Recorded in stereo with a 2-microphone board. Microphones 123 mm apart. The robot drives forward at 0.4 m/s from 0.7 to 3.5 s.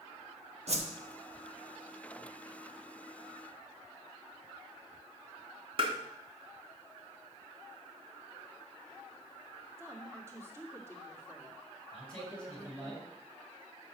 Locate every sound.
0.7 s a whoosh: 60° right (ahead or behind), 1.2 m
5.8 s tapping: 45° right (ahead or behind), 1.3 m
9.8 s a woman speaking: 20° right (ahead or behind), 2.5 m
11.9 s a man speaking: 10° left (ahead or behind), 6 m